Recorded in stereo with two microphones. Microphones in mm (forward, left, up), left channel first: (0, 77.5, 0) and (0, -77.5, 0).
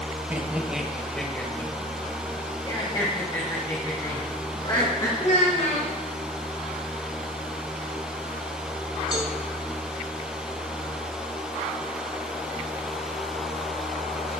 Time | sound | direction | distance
0.3 | laughter | 10° right (ahead or behind) | 1.0 m
5.2 | a child speaking | 55° left (ahead or behind) | 1.5 m
9.1 | a cowbell | 40° right (ahead or behind) | 1.9 m